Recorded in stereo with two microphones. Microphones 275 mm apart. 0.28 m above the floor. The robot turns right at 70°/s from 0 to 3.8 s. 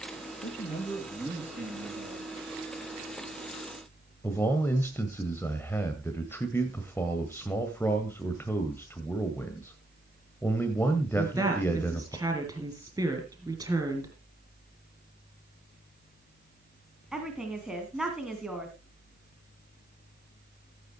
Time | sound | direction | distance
0.4 | a man speaking | 135° left | 5 m
4.2 | a man speaking | 10° left (ahead or behind) | 1.5 m
11.2 | a woman speaking | 15° right (ahead or behind) | 4 m
17.1 | a woman speaking | centre (ahead or behind) | 2.5 m